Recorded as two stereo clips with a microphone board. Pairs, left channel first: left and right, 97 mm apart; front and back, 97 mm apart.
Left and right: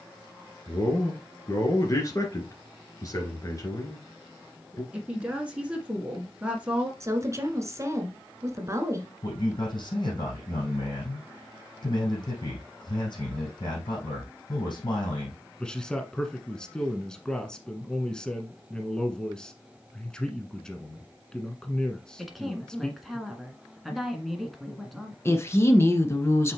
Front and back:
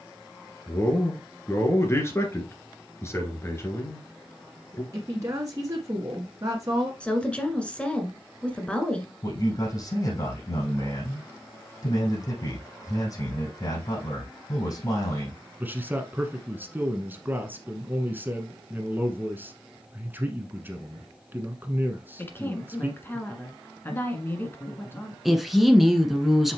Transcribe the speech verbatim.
Oh, oh, the expected, he said impatiently. If he does, he's a fool, that's all. So the journal said, with a belly. What you got to say about it, young man? Demanded Tippy, glancing at Tad Butler, who was smiling. But she sat perfectly still in his grasp and only said in a low voice, I entreat you, good gentlemen, do not come near us. It came to my palaver, and I immediately went on. If he knew the rules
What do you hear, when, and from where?
0.7 s a man speaking: 50° left, 2 m
4.9 s a woman speaking: 160° right, 1.2 m
7.0 s a woman speaking: 70° right, 1.4 m
9.2 s a man speaking: 50° left, 5 m
15.6 s a man speaking: 160° left, 1.0 m
22.2 s a woman speaking: straight ahead, 1.5 m
25.2 s a woman speaking: 95° left, 1.1 m